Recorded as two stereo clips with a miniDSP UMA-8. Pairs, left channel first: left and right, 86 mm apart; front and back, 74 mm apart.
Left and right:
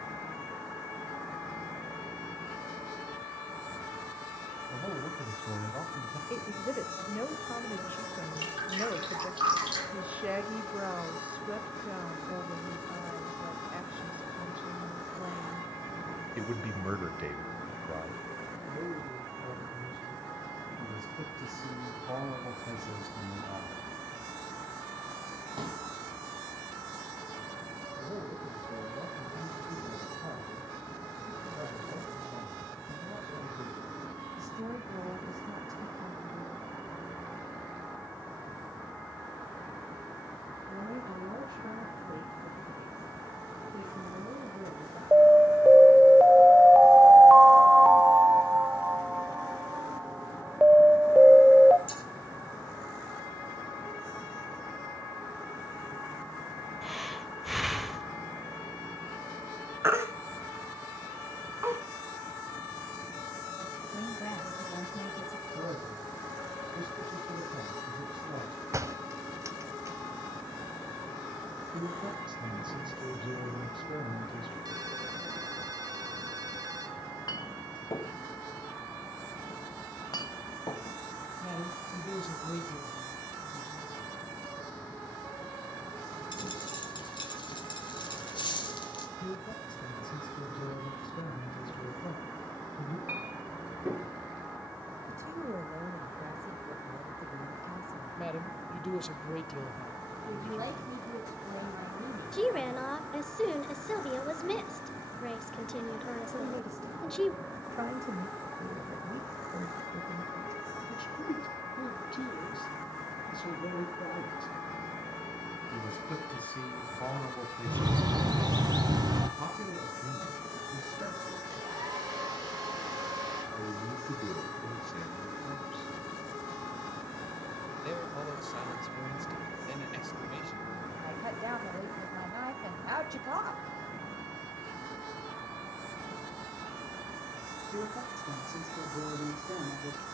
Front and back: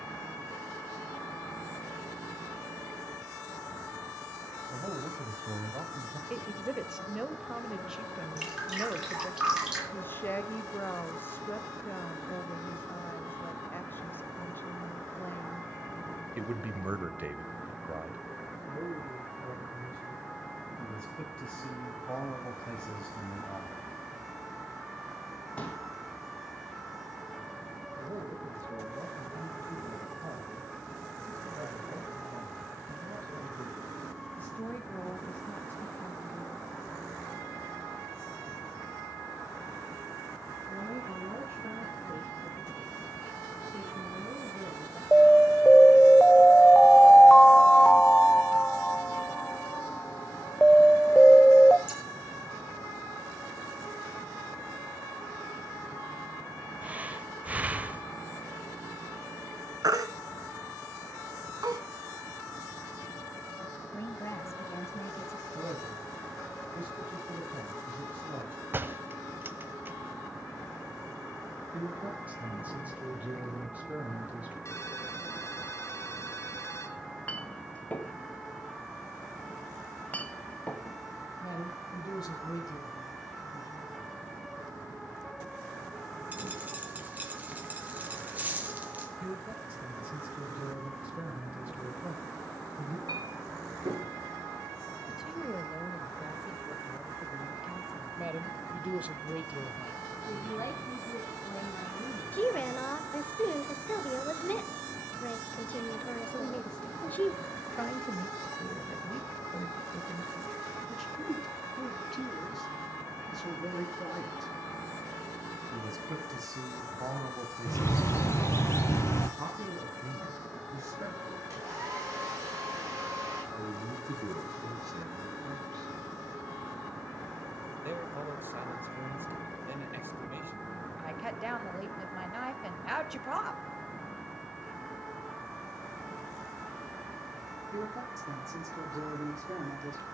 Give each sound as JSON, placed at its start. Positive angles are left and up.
{"t": 4.7, "sound": "a man speaking", "azimuth_deg": 155, "distance_m": 2.0}
{"t": 6.3, "sound": "a woman speaking", "azimuth_deg": 110, "distance_m": 1.2}
{"t": 8.4, "sound": "dripping", "azimuth_deg": -100, "distance_m": 8.5}
{"t": 9.9, "sound": "a woman speaking", "azimuth_deg": -30, "distance_m": 1.0}
{"t": 16.4, "sound": "a man speaking", "azimuth_deg": -145, "distance_m": 1.0}
{"t": 18.6, "sound": "a man speaking", "azimuth_deg": -120, "distance_m": 8.0}
{"t": 20.8, "sound": "a man speaking", "azimuth_deg": -70, "distance_m": 2.0}
{"t": 25.6, "sound": "a pop", "azimuth_deg": -70, "distance_m": 3.5}
{"t": 28.0, "sound": "a man speaking", "azimuth_deg": -130, "distance_m": 6.5}
{"t": 34.4, "sound": "a woman speaking", "azimuth_deg": -65, "distance_m": 1.6}
{"t": 40.7, "sound": "a woman speaking", "azimuth_deg": -125, "distance_m": 8.0}
{"t": 45.1, "sound": "an alarm", "azimuth_deg": -55, "distance_m": 0.5}
{"t": 51.9, "sound": "scissors", "azimuth_deg": 100, "distance_m": 3.0}
{"t": 56.8, "sound": "breathing", "azimuth_deg": -175, "distance_m": 0.8}
{"t": 59.8, "sound": "a baby crying", "azimuth_deg": -150, "distance_m": 1.8}
{"t": 63.9, "sound": "a woman speaking", "azimuth_deg": 45, "distance_m": 1.8}
{"t": 65.5, "sound": "a man speaking", "azimuth_deg": -115, "distance_m": 8.0}
{"t": 68.7, "sound": "a door slam", "azimuth_deg": -130, "distance_m": 0.8}
{"t": 71.7, "sound": "a man speaking", "azimuth_deg": -110, "distance_m": 5.5}
{"t": 74.7, "sound": "a ringtone", "azimuth_deg": -50, "distance_m": 2.5}
{"t": 77.0, "sound": "a clink", "azimuth_deg": 65, "distance_m": 1.1}
{"t": 81.4, "sound": "a man speaking", "azimuth_deg": 10, "distance_m": 3.0}
{"t": 86.3, "sound": "a dropped coin", "azimuth_deg": 110, "distance_m": 2.0}
{"t": 89.2, "sound": "a man speaking", "azimuth_deg": 110, "distance_m": 4.0}
{"t": 93.1, "sound": "a clink", "azimuth_deg": -155, "distance_m": 3.5}
{"t": 95.1, "sound": "a woman speaking", "azimuth_deg": -105, "distance_m": 1.1}
{"t": 98.2, "sound": "a man speaking", "azimuth_deg": 165, "distance_m": 0.9}
{"t": 100.3, "sound": "a man speaking", "azimuth_deg": -45, "distance_m": 3.0}
{"t": 102.3, "sound": "a woman speaking", "azimuth_deg": 15, "distance_m": 0.9}
{"t": 106.3, "sound": "a woman speaking", "azimuth_deg": -75, "distance_m": 1.4}
{"t": 110.9, "sound": "a man speaking", "azimuth_deg": 85, "distance_m": 4.0}
{"t": 115.7, "sound": "a man speaking", "azimuth_deg": 160, "distance_m": 2.5}
{"t": 117.7, "sound": "a bird", "azimuth_deg": -50, "distance_m": 1.4}
{"t": 119.4, "sound": "a man speaking", "azimuth_deg": -135, "distance_m": 5.0}
{"t": 121.5, "sound": "a hair dryer", "azimuth_deg": -130, "distance_m": 9.5}
{"t": 123.5, "sound": "a man speaking", "azimuth_deg": 175, "distance_m": 2.5}
{"t": 127.8, "sound": "a man speaking", "azimuth_deg": -175, "distance_m": 1.1}
{"t": 131.0, "sound": "a woman speaking", "azimuth_deg": -100, "distance_m": 1.6}
{"t": 137.7, "sound": "a man speaking", "azimuth_deg": -140, "distance_m": 6.5}